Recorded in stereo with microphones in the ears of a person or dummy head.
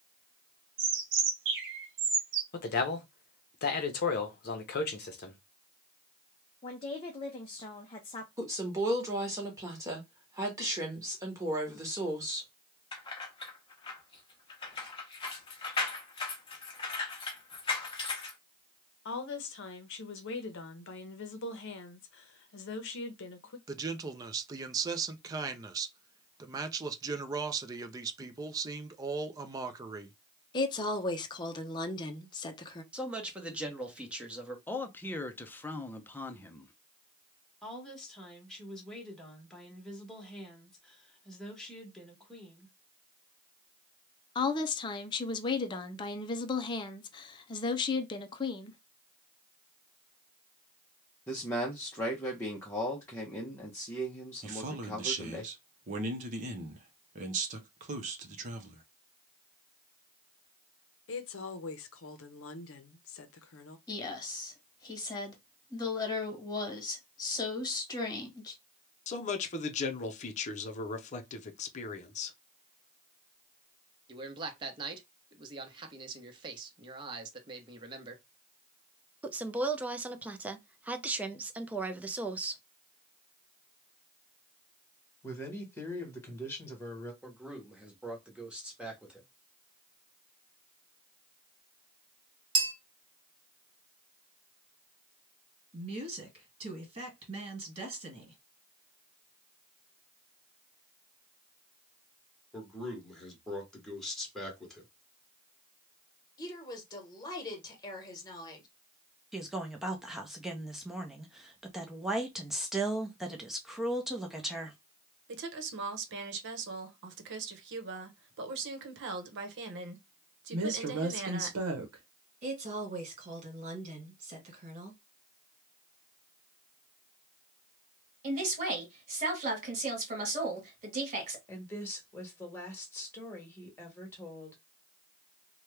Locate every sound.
0.8 s a bird: 65° right (ahead or behind), 1.0 m
2.5 s a man speaking: 50° left (ahead or behind), 0.8 m
6.6 s a woman speaking: 25° left (ahead or behind), 0.5 m
8.4 s a woman speaking: 15° right (ahead or behind), 1.1 m
12.9 s keys jangling: 25° left (ahead or behind), 0.8 m
19.1 s a woman speaking: 60° left (ahead or behind), 0.8 m
23.7 s a man speaking: 20° right (ahead or behind), 0.5 m
30.5 s a woman speaking: 25° left (ahead or behind), 0.7 m
32.9 s a man speaking: 5° right (ahead or behind), 0.9 m
34.7 s a man speaking: 10° left (ahead or behind), 0.6 m
37.6 s a woman speaking: 5° left (ahead or behind), 1.1 m
44.4 s a woman speaking: 25° left (ahead or behind), 0.5 m
51.3 s a man speaking: 15° left (ahead or behind), 0.7 m
54.4 s a man speaking: 40° right (ahead or behind), 0.7 m
61.1 s a woman speaking: 60° left (ahead or behind), 0.7 m
63.9 s a woman speaking: 20° left (ahead or behind), 1.4 m
69.1 s a man speaking: 35° left (ahead or behind), 0.7 m
74.1 s a man speaking: 25° right (ahead or behind), 0.9 m
79.2 s a woman speaking: 10° right (ahead or behind), 0.5 m
85.2 s a man speaking: 15° left (ahead or behind), 1.4 m
87.2 s a man speaking: 5° right (ahead or behind), 1.1 m
92.5 s a bell: 30° right (ahead or behind), 1.6 m
95.7 s a woman speaking: 40° right (ahead or behind), 1.7 m
102.5 s a man speaking: centre (ahead or behind), 1.2 m
106.4 s a woman speaking: 20° left (ahead or behind), 1.3 m
109.3 s a woman speaking: 5° right (ahead or behind), 0.7 m
115.3 s a woman speaking: 65° right (ahead or behind), 1.0 m
120.5 s a woman speaking: 85° right, 0.9 m
122.4 s a woman speaking: 40° right (ahead or behind), 1.6 m
128.2 s a man speaking: 40° right (ahead or behind), 1.6 m
131.5 s a woman speaking: 15° left (ahead or behind), 1.3 m